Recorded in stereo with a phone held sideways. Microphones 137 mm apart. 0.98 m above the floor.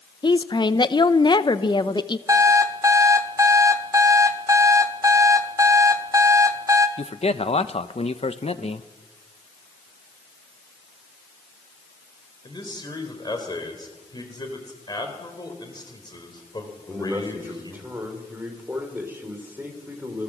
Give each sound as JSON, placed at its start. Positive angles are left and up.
{"t": 0.2, "sound": "a woman speaking", "side_deg": 30, "distance_m": 0.7}
{"t": 2.3, "sound": "an alarm clock", "side_deg": -25, "distance_m": 1.5}
{"t": 7.0, "sound": "a man speaking", "side_deg": 45, "distance_m": 0.8}
{"t": 12.4, "sound": "a man speaking", "side_deg": 30, "distance_m": 3.5}
{"t": 16.9, "sound": "a man speaking", "side_deg": -15, "distance_m": 4.5}